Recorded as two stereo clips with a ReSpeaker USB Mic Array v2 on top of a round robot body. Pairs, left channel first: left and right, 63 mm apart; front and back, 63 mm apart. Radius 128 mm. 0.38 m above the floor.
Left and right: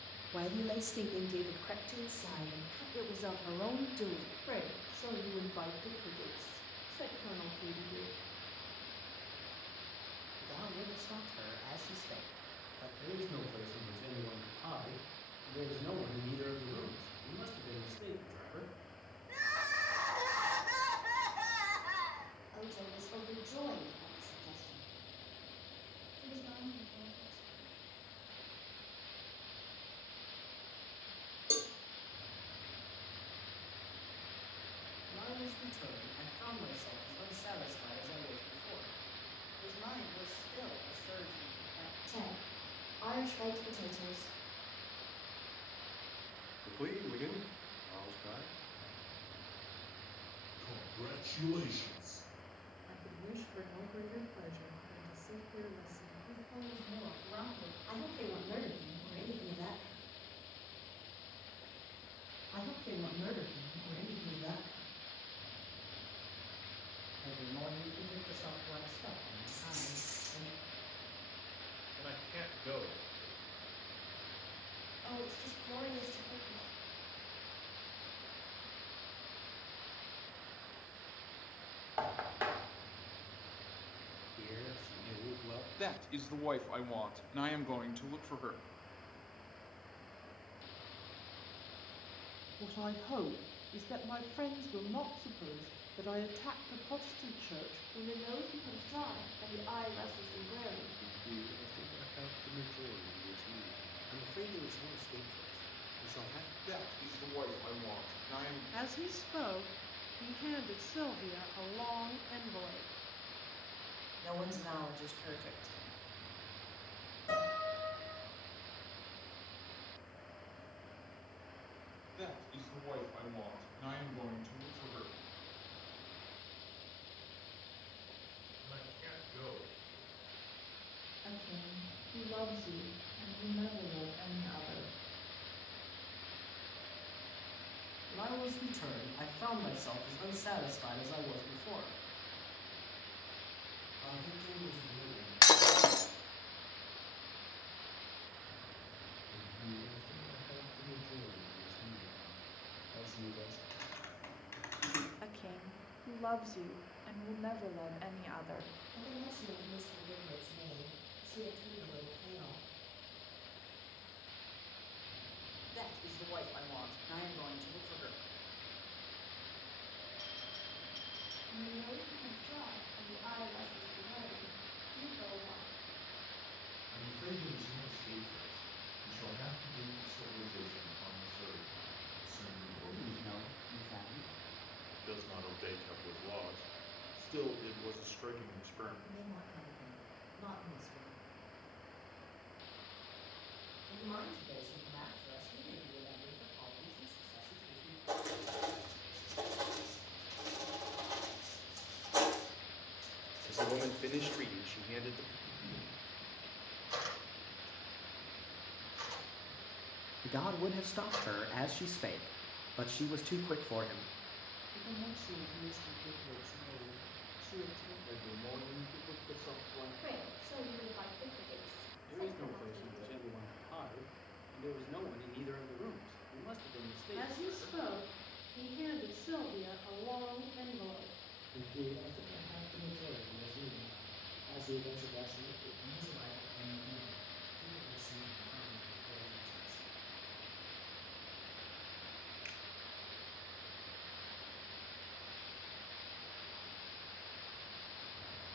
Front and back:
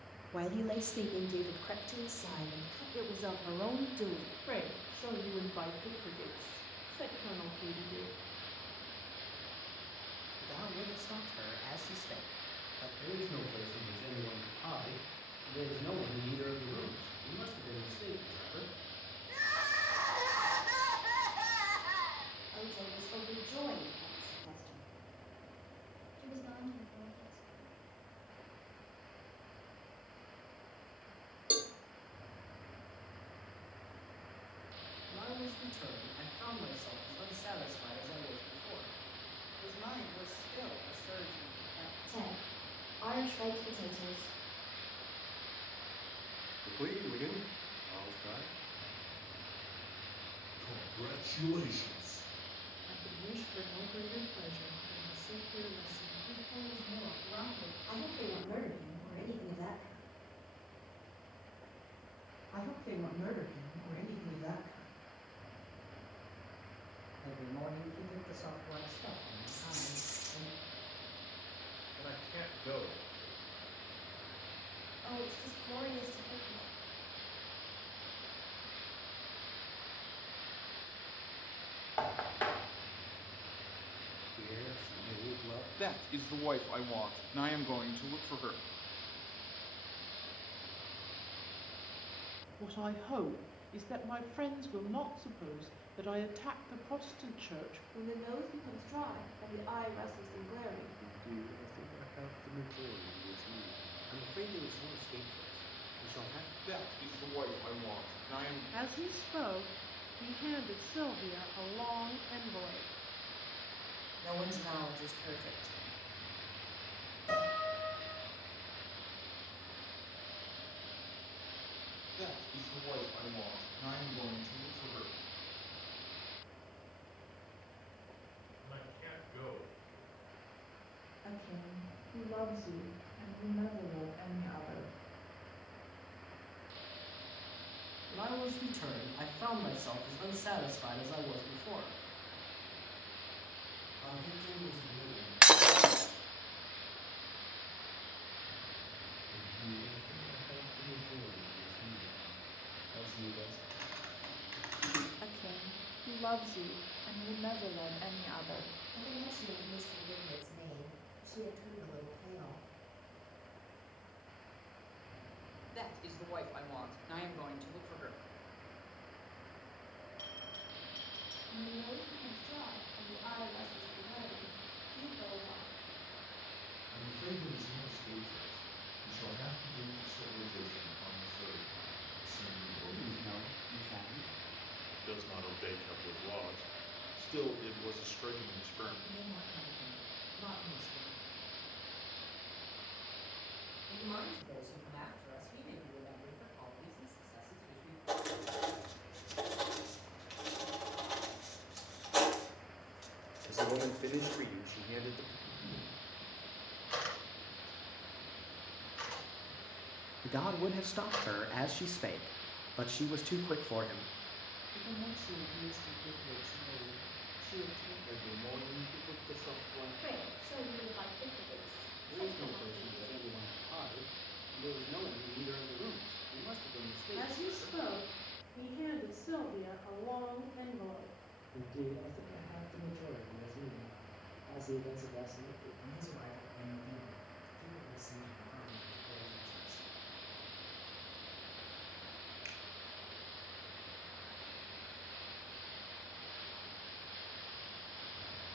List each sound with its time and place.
0.3 s a woman speaking: 120° right, 1.1 m; by 2.8 s 30° left, 2.5 m
2.9 s a woman speaking: 145° left, 1.0 m
4.5 s a woman speaking: 60° left, 1.9 m
10.4 s a man speaking: 90° right, 2.0 m
13.0 s a man speaking: 60° right, 3 m
19.3 s crying: 135° right, 1.3 m
22.5 s a woman speaking: 65° left, 2.5 m
26.2 s a woman speaking: 110° right, 2.5 m
31.5 s a cowbell: 120° right, 0.9 m
35.1 s a man speaking: 70° left, 2 m
39.6 s a woman speaking: 45° left, 2 m
42.1 s a woman speaking: 60° left, 2.5 m
46.6 s a man speaking: 145° right, 1.4 m
50.6 s a man speaking: 40° left, 4 m
52.9 s a woman speaking: 95° right, 1.7 m
56.2 s a woman speaking: 5° right, 2.5 m
57.9 s a woman speaking: 10° left, 2.5 m
62.5 s a woman speaking: 35° left, 2.5 m
67.2 s a man speaking: 5° left, 3.5 m
69.5 s keys jangling: 40° right, 3.5 m
72.0 s a man speaking: 20° right, 2.5 m
75.0 s a woman speaking: 50° left, 3 m
82.0 s knocking: 50° right, 1.6 m
84.4 s a man speaking: 15° left, 1.3 m
85.8 s a man speaking: 30° left, 0.8 m
92.6 s a woman speaking: 115° left, 1.3 m
97.9 s a woman speaking: 155° right, 1.2 m
101.0 s a man speaking: 175° right, 1.0 m
104.1 s a man speaking: 120° left, 1.3 m
106.7 s a man speaking: 60° left, 1.8 m
108.7 s a woman speaking: 155° left, 0.8 m
114.2 s a woman speaking: 160° right, 1.8 m
117.3 s a piano: 45° left, 4 m
122.2 s a man speaking: 10° right, 3 m
128.6 s a man speaking: 50° right, 4 m
131.2 s a woman speaking: 15° left, 1.7 m
138.1 s a man speaking: 130° left, 1.7 m
144.0 s a man speaking: 45° left, 2.5 m
145.4 s breaking glass: 105° left, 0.5 m
149.3 s a man speaking: 70° left, 2 m
153.7 s typing on a keyboard: 130° left, 1.5 m
155.2 s a woman speaking: 20° left, 0.9 m
158.9 s a woman speaking: 140° right, 3 m
165.8 s a man speaking: 70° left, 1.6 m
170.2 s a bell: 50° right, 2.5 m
171.5 s a woman speaking: 15° right, 3.5 m
176.9 s a man speaking: 10° right, 3 m
182.8 s a man speaking: 150° left, 1.7 m
184.9 s a man speaking: 65° right, 1.4 m
189.0 s a woman speaking: 90° right, 2.5 m
193.9 s a man speaking: 40° left, 4 m
198.1 s writing: 90° right, 2.5 m
203.5 s a man speaking: straight behind, 1.3 m
205.4 s a camera shutter: 75° right, 2 m
210.2 s a man speaking: 45° left, 0.8 m
214.7 s a woman speaking: 150° right, 1.3 m
218.1 s a man speaking: 145° left, 1.4 m
220.0 s a woman speaking: 80° right, 2.5 m
222.1 s a man speaking: 155° left, 1.4 m
227.1 s a woman speaking: 20° left, 1.5 m
231.5 s a man speaking: 5° right, 3.5 m
235.8 s a man speaking: 45° right, 2.5 m
242.4 s a finger snap: 140° right, 2.5 m